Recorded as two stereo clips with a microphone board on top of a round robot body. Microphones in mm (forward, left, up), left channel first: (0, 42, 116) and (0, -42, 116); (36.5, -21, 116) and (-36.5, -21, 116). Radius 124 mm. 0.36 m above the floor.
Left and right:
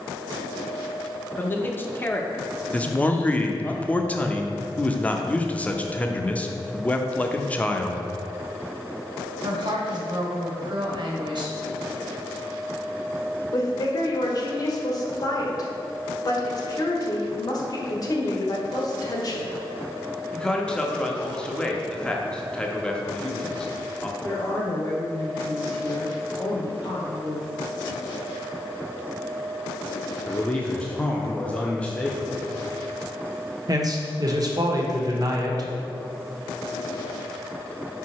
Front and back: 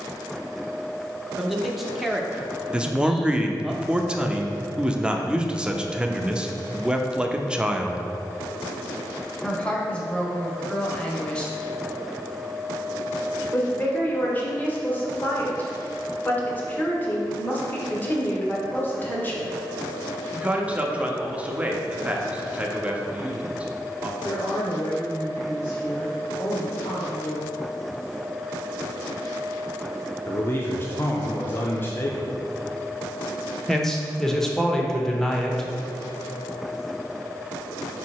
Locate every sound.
1.4 s a man speaking: 95° left, 0.9 m
2.7 s a man speaking: 130° left, 0.8 m
9.4 s a woman speaking: 75° right, 1.8 m
13.5 s a woman speaking: 60° left, 1.7 m
20.3 s a man speaking: 150° left, 1.1 m
24.2 s a woman speaking: 50° left, 1.2 m
30.3 s a man speaking: 25° left, 0.9 m
33.7 s a man speaking: 80° right, 1.2 m